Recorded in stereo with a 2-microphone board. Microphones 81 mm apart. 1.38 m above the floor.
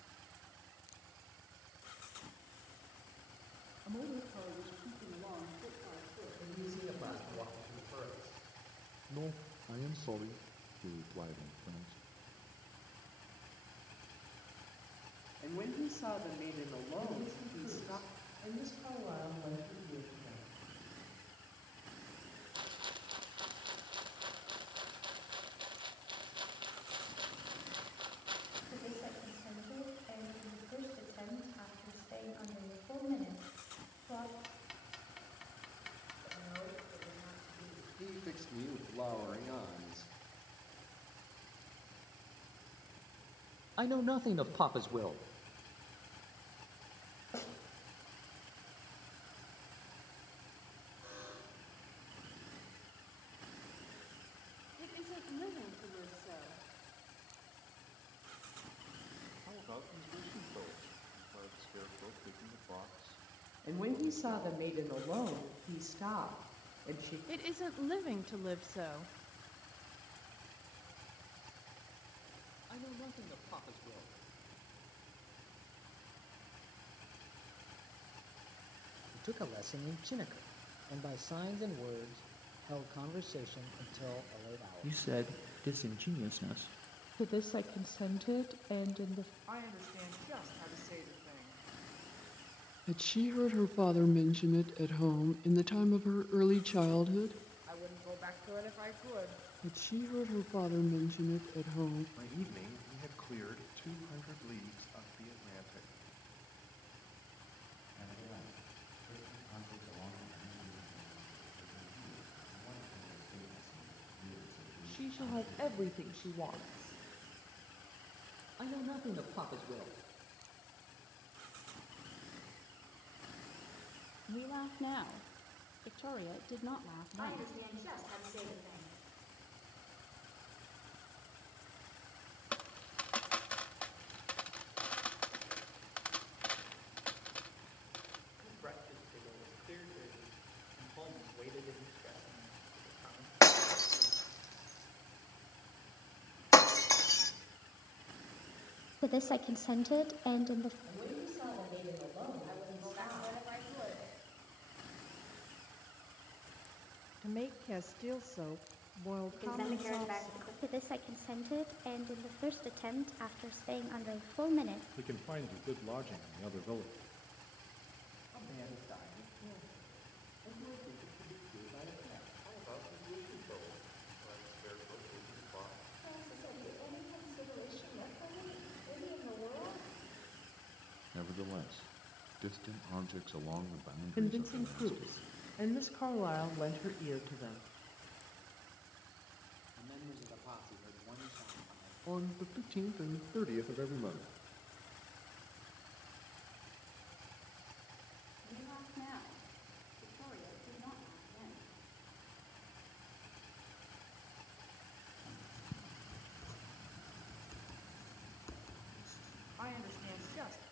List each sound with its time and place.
3.9 s a woman speaking: 85° right, 3 m; by 7.4 s 70° right (ahead or behind), 6.5 m
6.4 s a man speaking: 40° right (ahead or behind), 7.5 m
9.1 s a man speaking: 70° right (ahead or behind), 1.0 m
15.4 s a woman speaking: 35° left (ahead or behind), 3.5 m
17.0 s a woman speaking: 45° right (ahead or behind), 7.5 m
22.5 s a rattle: 85° right, 1.1 m
28.7 s a woman speaking: 25° left (ahead or behind), 7 m
34.4 s ticking: 5° right (ahead or behind), 3 m
36.2 s a woman speaking: 5° left (ahead or behind), 7.5 m
38.0 s a man speaking: 10° left (ahead or behind), 3 m
43.8 s a man speaking: 55° right (ahead or behind), 1.0 m
47.3 s a snare drum: 35° left (ahead or behind), 2.5 m
51.0 s a buzzer: 30° right (ahead or behind), 6.5 m
54.8 s a woman speaking: 30° left (ahead or behind), 3 m
59.5 s a man speaking: 90° right, 2.0 m
63.6 s a woman speaking: 50° right (ahead or behind), 2 m
67.3 s a woman speaking: 10° right (ahead or behind), 0.8 m
72.7 s a man speaking: 60° left (ahead or behind), 2 m
79.1 s a man speaking: 60° right (ahead or behind), 1.0 m
84.8 s a man speaking: 30° right (ahead or behind), 0.9 m
87.2 s a woman speaking: 75° left (ahead or behind), 0.7 m
89.5 s a woman speaking: 40° right (ahead or behind), 3 m
92.9 s a woman speaking: 10° left (ahead or behind), 0.8 m
97.7 s a woman speaking: 40° right (ahead or behind), 1.9 m
99.6 s a woman speaking: 35° left (ahead or behind), 0.7 m
102.2 s a man speaking: 20° left (ahead or behind), 2.0 m
108.0 s a man speaking: 35° left (ahead or behind), 6.5 m
114.8 s a woman speaking: 15° left (ahead or behind), 1.1 m
118.6 s a man speaking: 60° right (ahead or behind), 2 m
124.3 s a woman speaking: 75° left (ahead or behind), 1.2 m
127.2 s a woman speaking: 40° right (ahead or behind), 6 m
132.5 s a dropped coin: 15° left (ahead or behind), 0.7 m
138.4 s a man speaking: 5° left (ahead or behind), 4.5 m
143.4 s breaking glass: 40° left (ahead or behind), 1.2 m
149.0 s a woman speaking: 55° left (ahead or behind), 1.0 m
150.8 s a woman speaking: 65° right (ahead or behind), 8 m
152.5 s a woman speaking: 45° right (ahead or behind), 4 m
157.2 s a woman speaking: centre (ahead or behind), 0.7 m
159.3 s a woman speaking: 10° left (ahead or behind), 5 m
160.6 s a woman speaking: 20° right (ahead or behind), 1.2 m
165.0 s a man speaking: 10° left (ahead or behind), 1.1 m
168.3 s a man speaking: 35° left (ahead or behind), 3.5 m
172.4 s a man speaking: 30° left (ahead or behind), 4.5 m
176.0 s a woman speaking: 75° left (ahead or behind), 6.5 m
181.1 s a man speaking: 75° right (ahead or behind), 1.0 m
184.2 s a woman speaking: 25° left (ahead or behind), 1.3 m
189.8 s a man speaking: 80° right, 3 m
192.1 s a man speaking: 15° right (ahead or behind), 1.5 m
198.4 s a woman speaking: 30° left (ahead or behind), 4.5 m
205.2 s writing: 35° left (ahead or behind), 2.5 m
209.6 s a woman speaking: 35° right (ahead or behind), 2.5 m